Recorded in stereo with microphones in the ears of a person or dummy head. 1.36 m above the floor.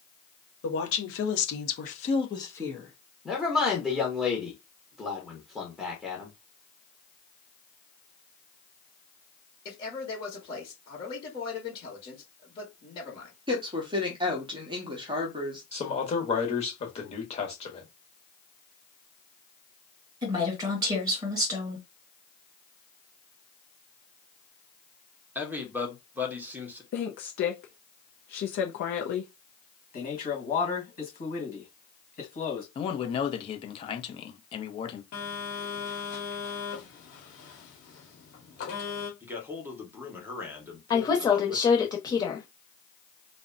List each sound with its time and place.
0.6 s a woman speaking: 70° left (ahead or behind), 1.0 m; by 3.0 s centre (ahead or behind), 0.9 m
3.2 s a man speaking: 5° left (ahead or behind), 0.7 m
9.7 s a man speaking: 25° left (ahead or behind), 1.3 m
13.5 s a woman speaking: 15° right (ahead or behind), 0.6 m
15.7 s a man speaking: 35° left (ahead or behind), 1.0 m
20.2 s a woman speaking: 25° right (ahead or behind), 1.4 m
25.4 s a man speaking: 10° right (ahead or behind), 0.8 m
26.9 s a woman speaking: 60° left (ahead or behind), 0.5 m
29.9 s a man speaking: 50° left (ahead or behind), 1.4 m
32.8 s a man speaking: 30° left (ahead or behind), 0.8 m
35.1 s a phone buzzing: 50° left (ahead or behind), 1.2 m
39.2 s a man speaking: 10° right (ahead or behind), 1.0 m
40.9 s a woman speaking: 25° left (ahead or behind), 0.9 m